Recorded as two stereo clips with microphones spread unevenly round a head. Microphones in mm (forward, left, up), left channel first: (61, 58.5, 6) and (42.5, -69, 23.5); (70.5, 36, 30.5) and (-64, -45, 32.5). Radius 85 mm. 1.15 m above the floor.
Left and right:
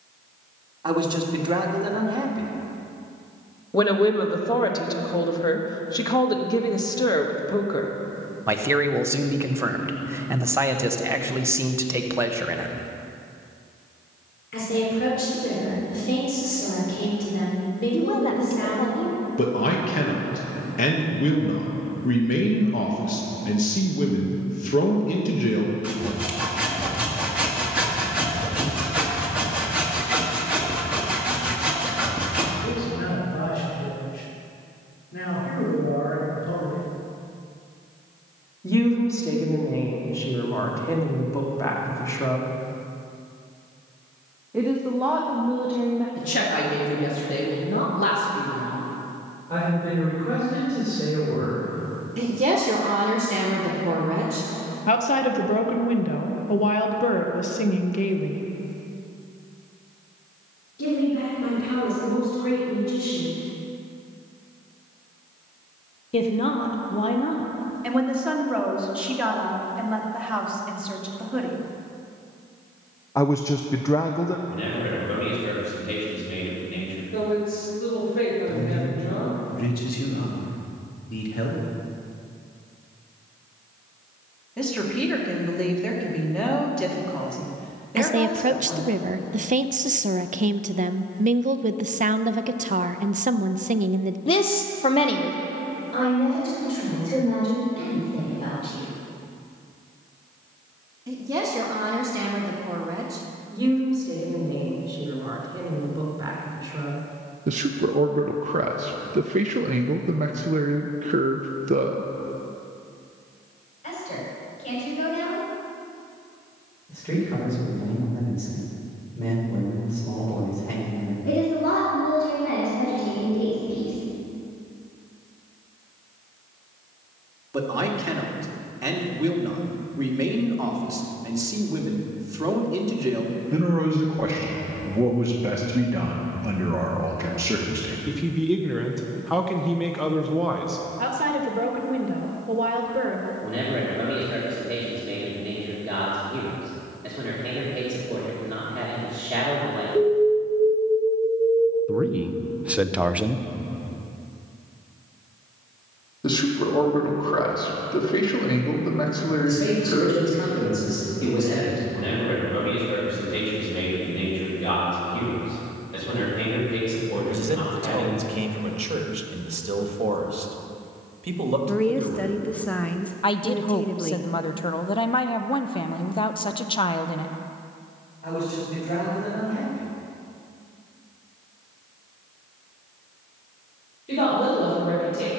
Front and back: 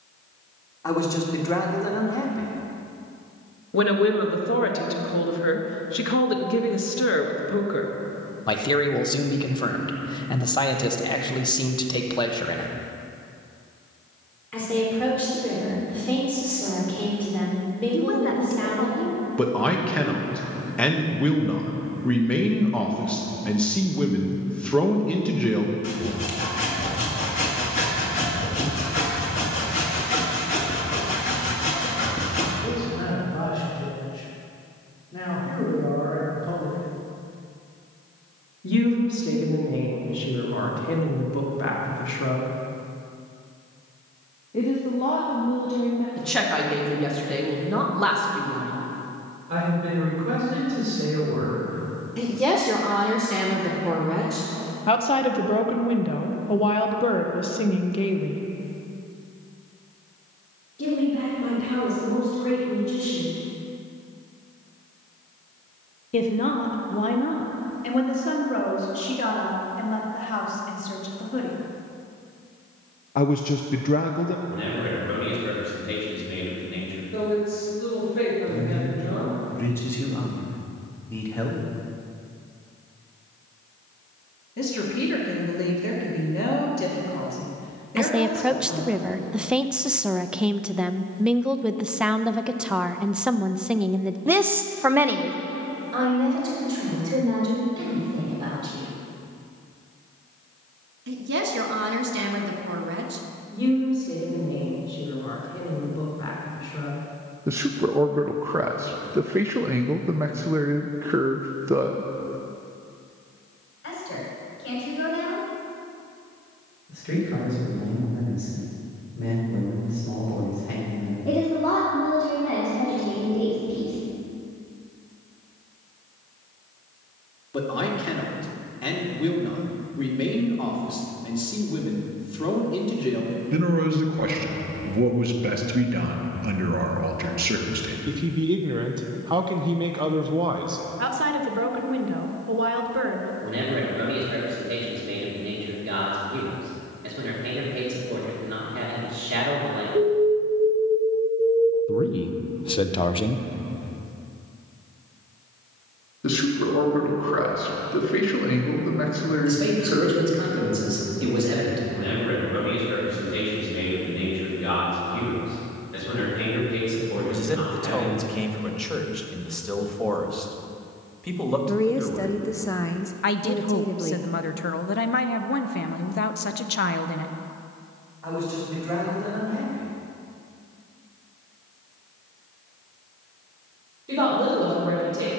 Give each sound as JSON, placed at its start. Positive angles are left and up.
{"t": 0.8, "sound": "a man speaking", "azimuth_deg": -40, "distance_m": 1.6}
{"t": 3.7, "sound": "a woman speaking", "azimuth_deg": 20, "distance_m": 1.2}
{"t": 8.5, "sound": "a man speaking", "azimuth_deg": -25, "distance_m": 1.0}
{"t": 14.5, "sound": "a woman speaking", "azimuth_deg": 115, "distance_m": 4.0}
{"t": 17.9, "sound": "a woman speaking", "azimuth_deg": 35, "distance_m": 1.8}
{"t": 19.4, "sound": "a man speaking", "azimuth_deg": 115, "distance_m": 1.2}
{"t": 25.8, "sound": "sawing", "azimuth_deg": -15, "distance_m": 1.9}
{"t": 32.6, "sound": "a man speaking", "azimuth_deg": 100, "distance_m": 3.0}
{"t": 38.6, "sound": "a woman speaking", "azimuth_deg": 15, "distance_m": 2.0}
{"t": 44.5, "sound": "a woman speaking", "azimuth_deg": -20, "distance_m": 1.2}
{"t": 46.2, "sound": "a woman speaking", "azimuth_deg": 120, "distance_m": 2.0}
{"t": 49.5, "sound": "a man speaking", "azimuth_deg": 160, "distance_m": 5.0}
{"t": 52.2, "sound": "a woman speaking", "azimuth_deg": -55, "distance_m": 1.3}
{"t": 54.9, "sound": "a woman speaking", "azimuth_deg": 85, "distance_m": 0.9}
{"t": 60.8, "sound": "a woman speaking", "azimuth_deg": 80, "distance_m": 3.0}
{"t": 66.1, "sound": "a woman speaking", "azimuth_deg": 65, "distance_m": 0.9}
{"t": 67.8, "sound": "a woman speaking", "azimuth_deg": -15, "distance_m": 2.5}
{"t": 73.2, "sound": "a man speaking", "azimuth_deg": 25, "distance_m": 0.5}
{"t": 74.5, "sound": "a man speaking", "azimuth_deg": 55, "distance_m": 4.0}
{"t": 77.1, "sound": "a woman speaking", "azimuth_deg": 65, "distance_m": 3.0}
{"t": 78.5, "sound": "a man speaking", "azimuth_deg": 110, "distance_m": 1.8}
{"t": 84.6, "sound": "a woman speaking", "azimuth_deg": 0, "distance_m": 1.8}
{"t": 88.0, "sound": "a woman speaking", "azimuth_deg": -65, "distance_m": 0.5}
{"t": 94.3, "sound": "a woman speaking", "azimuth_deg": 135, "distance_m": 0.6}
{"t": 95.9, "sound": "a woman speaking", "azimuth_deg": 145, "distance_m": 4.0}
{"t": 101.1, "sound": "a woman speaking", "azimuth_deg": -170, "distance_m": 1.3}
{"t": 103.5, "sound": "a woman speaking", "azimuth_deg": -35, "distance_m": 3.5}
{"t": 107.5, "sound": "a man speaking", "azimuth_deg": -80, "distance_m": 0.6}
{"t": 113.8, "sound": "a woman speaking", "azimuth_deg": 45, "distance_m": 4.5}
{"t": 116.9, "sound": "a man speaking", "azimuth_deg": 10, "distance_m": 4.0}
{"t": 121.2, "sound": "a woman speaking", "azimuth_deg": 100, "distance_m": 2.5}
{"t": 127.5, "sound": "a man speaking", "azimuth_deg": -30, "distance_m": 2.0}
{"t": 133.5, "sound": "a man speaking", "azimuth_deg": -175, "distance_m": 1.2}
{"t": 138.1, "sound": "a man speaking", "azimuth_deg": 165, "distance_m": 0.8}
{"t": 141.0, "sound": "a woman speaking", "azimuth_deg": -145, "distance_m": 1.1}
{"t": 143.4, "sound": "a man speaking", "azimuth_deg": 175, "distance_m": 1.9}
{"t": 149.9, "sound": "an alarm", "azimuth_deg": 155, "distance_m": 4.5}
{"t": 151.9, "sound": "a man speaking", "azimuth_deg": -10, "distance_m": 0.7}
{"t": 156.2, "sound": "a man speaking", "azimuth_deg": 25, "distance_m": 1.9}
{"t": 159.4, "sound": "a man speaking", "azimuth_deg": 150, "distance_m": 3.0}
{"t": 161.9, "sound": "a man speaking", "azimuth_deg": 25, "distance_m": 4.5}
{"t": 167.2, "sound": "a man speaking", "azimuth_deg": -55, "distance_m": 1.5}
{"t": 171.7, "sound": "a woman speaking", "azimuth_deg": 55, "distance_m": 0.5}
{"t": 173.2, "sound": "a woman speaking", "azimuth_deg": 35, "distance_m": 0.7}
{"t": 178.2, "sound": "a man speaking", "azimuth_deg": 135, "distance_m": 5.0}
{"t": 184.1, "sound": "a woman speaking", "azimuth_deg": 140, "distance_m": 4.0}